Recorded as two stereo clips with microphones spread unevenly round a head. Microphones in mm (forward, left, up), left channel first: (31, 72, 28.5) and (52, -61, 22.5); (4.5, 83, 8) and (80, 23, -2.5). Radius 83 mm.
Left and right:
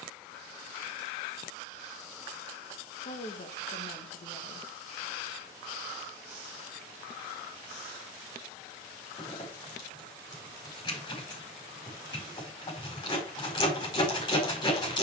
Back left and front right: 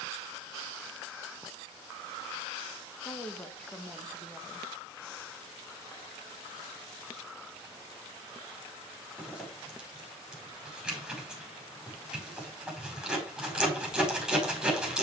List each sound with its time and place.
3.0 s a woman speaking: 60° left, 1.8 m
9.2 s a zipper: 45° left, 5 m